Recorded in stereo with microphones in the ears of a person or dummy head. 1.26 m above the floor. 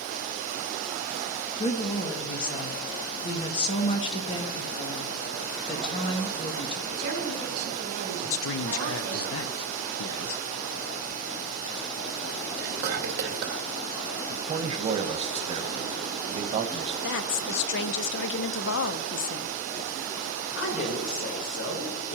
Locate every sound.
1.6 s a woman speaking: 35° left (ahead or behind), 1.9 m
6.9 s a woman speaking: 55° right (ahead or behind), 4 m
8.2 s a man speaking: 75° left (ahead or behind), 0.5 m
12.6 s whispering: 55° right (ahead or behind), 2.5 m
14.3 s a man speaking: 40° right (ahead or behind), 0.8 m
17.0 s a woman speaking: 65° left (ahead or behind), 0.6 m
20.6 s a woman speaking: 75° left (ahead or behind), 5 m